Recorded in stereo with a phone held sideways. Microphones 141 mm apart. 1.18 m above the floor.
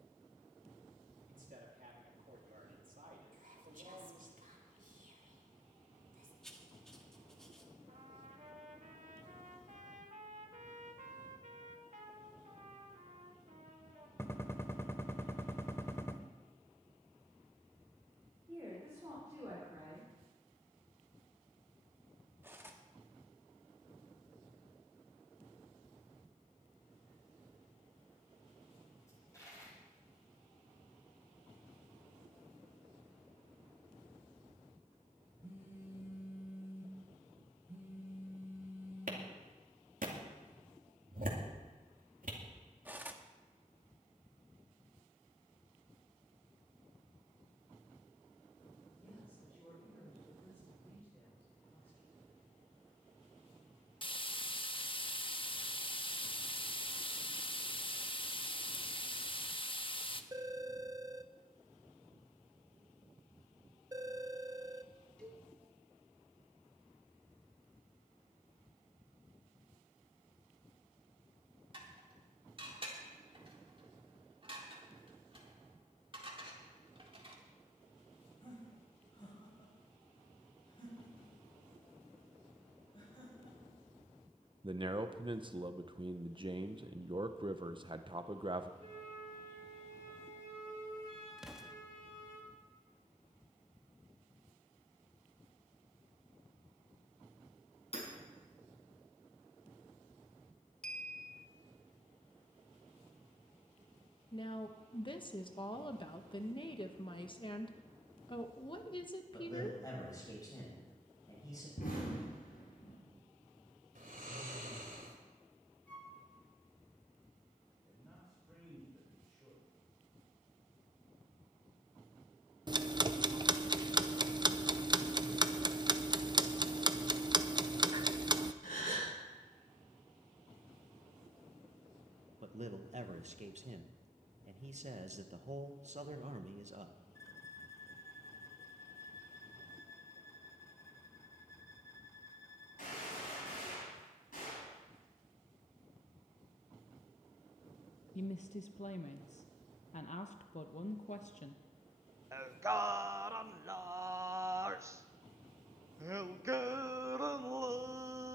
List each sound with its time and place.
1.3 s a man speaking: 75° right (ahead or behind), 3 m; by 4.3 s 65° right (ahead or behind), 3 m
3.3 s whispering: 70° right (ahead or behind), 2.5 m
6.4 s writing: 5° left (ahead or behind), 1.7 m
7.9 s a trumpet: 60° right (ahead or behind), 2 m
14.2 s a gunshot: 20° left (ahead or behind), 0.9 m
18.5 s a woman speaking: 20° right (ahead or behind), 4.5 m
22.4 s cutlery clinking: 15° right (ahead or behind), 1.4 m
29.1 s a dropped coin: 20° left (ahead or behind), 9 m
35.4 s a phone buzzing: 15° right (ahead or behind), 6 m
39.1 s a clap: 80° right, 2.5 m
42.9 s cutlery clinking: 15° right (ahead or behind), 1.0 m
48.9 s a woman speaking: 15° left (ahead or behind), 5.5 m
54.0 s frying: 40° left (ahead or behind), 0.7 m
60.3 s a phone ringing: 25° right (ahead or behind), 0.7 m
65.2 s a cowbell: 5° left (ahead or behind), 2.5 m
71.7 s dishes clattering: 40° right (ahead or behind), 2 m
78.4 s laughter: 35° left (ahead or behind), 7 m
84.6 s a man speaking: 35° right (ahead or behind), 0.9 m
88.8 s a flute: 45° right (ahead or behind), 4.5 m
91.4 s an explosion: 5° right (ahead or behind), 1.1 m
97.9 s hammering: 45° left (ahead or behind), 6 m
100.8 s a clink: 5° left (ahead or behind), 1.3 m
104.3 s a woman speaking: 35° left (ahead or behind), 1.2 m
109.3 s a man speaking: 25° left (ahead or behind), 8 m
111.8 s an explosion: 80° left, 5.5 m
114.0 s snoring: 75° right (ahead or behind), 2.5 m
115.9 s a flute: 10° left (ahead or behind), 4.5 m
117.8 s a man speaking: centre (ahead or behind), 4 m
122.7 s ticking: 30° right (ahead or behind), 0.5 m
128.6 s a gasp: 85° left, 3.5 m
132.4 s a man speaking: 55° right (ahead or behind), 1.1 m
137.2 s a violin: 20° left (ahead or behind), 1.0 m
142.8 s a gunshot: 85° left, 7.5 m
148.2 s a woman speaking: 55° left (ahead or behind), 0.6 m
152.3 s singing: 20° right (ahead or behind), 0.5 m